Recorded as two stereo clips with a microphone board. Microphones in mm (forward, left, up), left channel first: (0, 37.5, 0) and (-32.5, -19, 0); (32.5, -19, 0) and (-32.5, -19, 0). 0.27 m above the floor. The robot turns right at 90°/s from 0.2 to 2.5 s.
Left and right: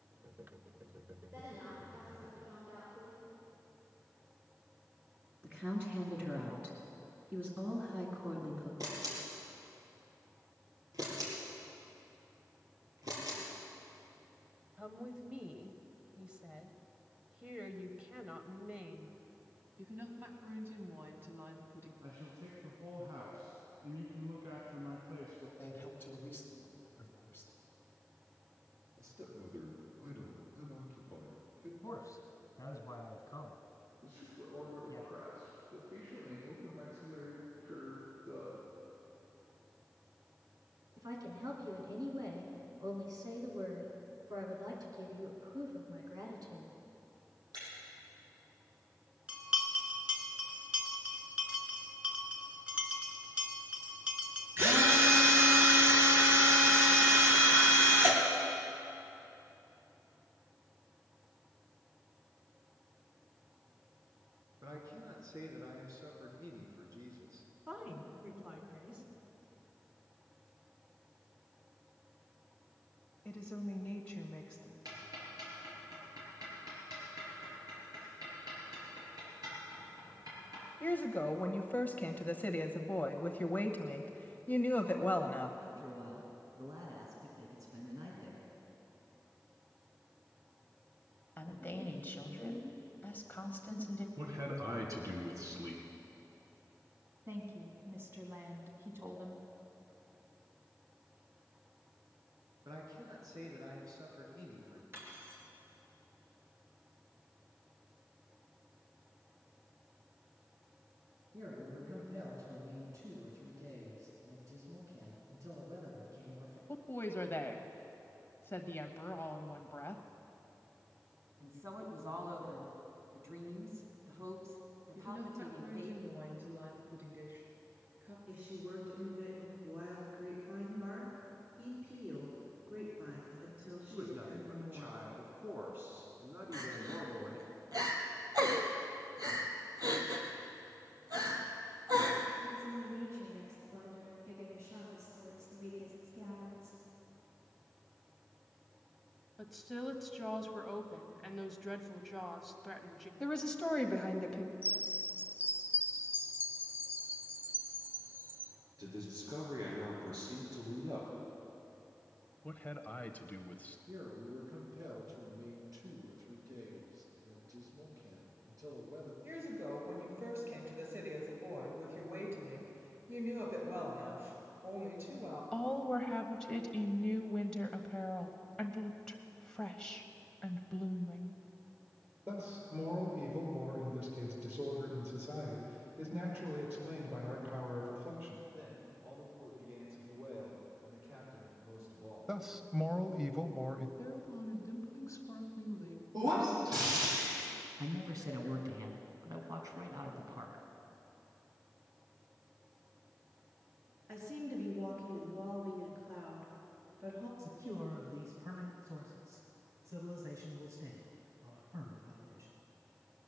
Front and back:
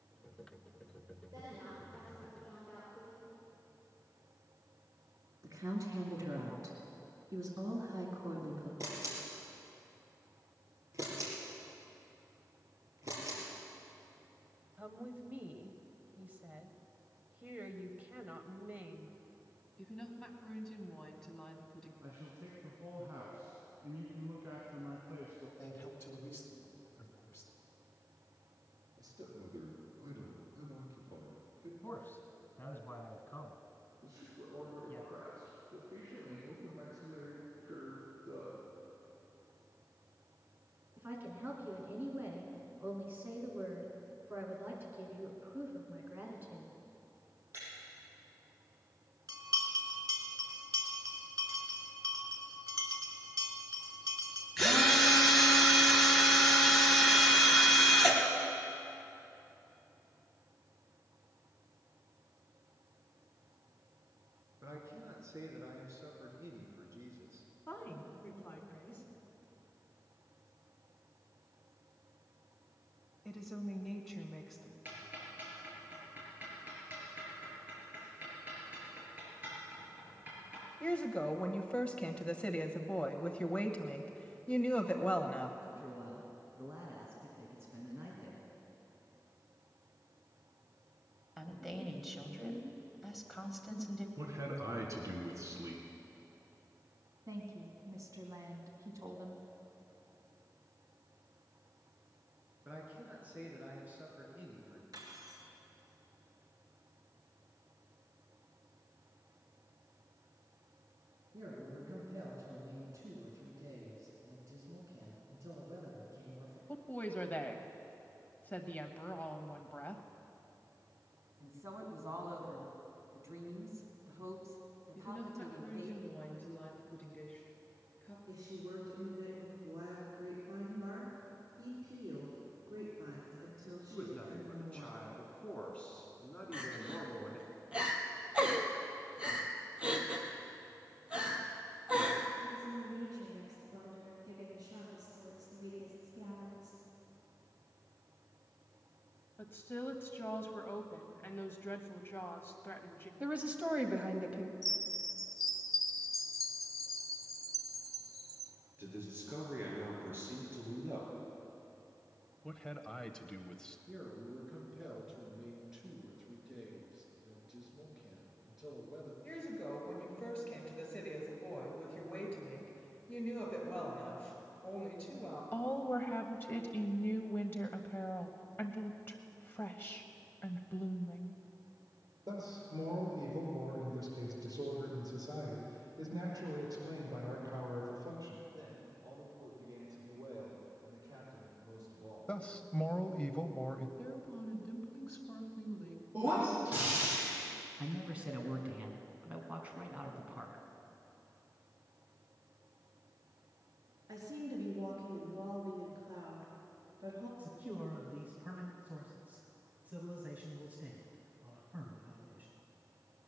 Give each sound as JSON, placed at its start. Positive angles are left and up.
{"t": 1.3, "sound": "a woman speaking", "azimuth_deg": 180, "distance_m": 4.5}
{"t": 5.4, "sound": "a woman speaking", "azimuth_deg": 180, "distance_m": 2.5}
{"t": 8.8, "sound": "a camera shutter", "azimuth_deg": -140, "distance_m": 4.0}
{"t": 14.8, "sound": "a woman speaking", "azimuth_deg": -175, "distance_m": 1.0}
{"t": 19.8, "sound": "a woman speaking", "azimuth_deg": -75, "distance_m": 1.9}
{"t": 22.0, "sound": "a man speaking", "azimuth_deg": -130, "distance_m": 2.0}
{"t": 25.6, "sound": "a man speaking", "azimuth_deg": 30, "distance_m": 1.7}
{"t": 29.0, "sound": "a man speaking", "azimuth_deg": -170, "distance_m": 4.0}
{"t": 31.8, "sound": "a man speaking", "azimuth_deg": 55, "distance_m": 2.0}
{"t": 34.0, "sound": "a man speaking", "azimuth_deg": -150, "distance_m": 4.5}
{"t": 41.0, "sound": "a woman speaking", "azimuth_deg": -120, "distance_m": 3.0}
{"t": 47.5, "sound": "breaking glass", "azimuth_deg": -130, "distance_m": 6.5}
{"t": 49.3, "sound": "a bell", "azimuth_deg": 165, "distance_m": 1.6}
{"t": 54.6, "sound": "a drill", "azimuth_deg": -80, "distance_m": 1.9}
{"t": 64.6, "sound": "a man speaking", "azimuth_deg": -145, "distance_m": 3.0}
{"t": 67.7, "sound": "a woman speaking", "azimuth_deg": -55, "distance_m": 2.5}
{"t": 73.2, "sound": "a woman speaking", "azimuth_deg": 75, "distance_m": 1.3}
{"t": 74.8, "sound": "ticking", "azimuth_deg": -115, "distance_m": 4.5}
{"t": 80.8, "sound": "a woman speaking", "azimuth_deg": 50, "distance_m": 1.1}
{"t": 85.6, "sound": "a man speaking", "azimuth_deg": -130, "distance_m": 3.0}
{"t": 91.4, "sound": "a woman speaking", "azimuth_deg": 90, "distance_m": 1.6}
{"t": 94.2, "sound": "a man speaking", "azimuth_deg": -150, "distance_m": 2.5}
{"t": 97.3, "sound": "a woman speaking", "azimuth_deg": -165, "distance_m": 2.5}
{"t": 102.7, "sound": "a man speaking", "azimuth_deg": -115, "distance_m": 4.0}
{"t": 104.9, "sound": "cutlery clinking", "azimuth_deg": -170, "distance_m": 2.5}
{"t": 111.3, "sound": "a man speaking", "azimuth_deg": -150, "distance_m": 3.5}
{"t": 116.7, "sound": "a woman speaking", "azimuth_deg": 40, "distance_m": 1.1}
{"t": 121.4, "sound": "a woman speaking", "azimuth_deg": -155, "distance_m": 3.0}
{"t": 125.0, "sound": "a woman speaking", "azimuth_deg": -60, "distance_m": 4.0}
{"t": 128.3, "sound": "a woman speaking", "azimuth_deg": 175, "distance_m": 3.0}
{"t": 133.9, "sound": "a man speaking", "azimuth_deg": -70, "distance_m": 2.5}
{"t": 136.5, "sound": "crying", "azimuth_deg": -105, "distance_m": 1.7}
{"t": 142.4, "sound": "a woman speaking", "azimuth_deg": -165, "distance_m": 4.0}
{"t": 149.4, "sound": "a woman speaking", "azimuth_deg": -30, "distance_m": 1.2}
{"t": 153.2, "sound": "a woman speaking", "azimuth_deg": 130, "distance_m": 1.2}
{"t": 154.6, "sound": "a chime", "azimuth_deg": -175, "distance_m": 0.5}
{"t": 158.8, "sound": "a man speaking", "azimuth_deg": -125, "distance_m": 5.0}
{"t": 162.4, "sound": "a man speaking", "azimuth_deg": 65, "distance_m": 0.9}
{"t": 163.9, "sound": "a man speaking", "azimuth_deg": -95, "distance_m": 4.0}
{"t": 169.2, "sound": "a woman speaking", "azimuth_deg": -75, "distance_m": 4.5}
{"t": 175.5, "sound": "a woman speaking", "azimuth_deg": -10, "distance_m": 1.0}
{"t": 182.3, "sound": "a man speaking", "azimuth_deg": -175, "distance_m": 5.0}
{"t": 188.5, "sound": "a man speaking", "azimuth_deg": -170, "distance_m": 6.0}
{"t": 192.3, "sound": "a man speaking", "azimuth_deg": -40, "distance_m": 1.0}
{"t": 194.0, "sound": "a woman speaking", "azimuth_deg": 70, "distance_m": 1.6}
{"t": 196.1, "sound": "breaking glass", "azimuth_deg": -115, "distance_m": 4.5}
{"t": 197.8, "sound": "a man speaking", "azimuth_deg": -110, "distance_m": 2.0}
{"t": 204.1, "sound": "a woman speaking", "azimuth_deg": -165, "distance_m": 4.0}
{"t": 207.4, "sound": "a man speaking", "azimuth_deg": -125, "distance_m": 2.0}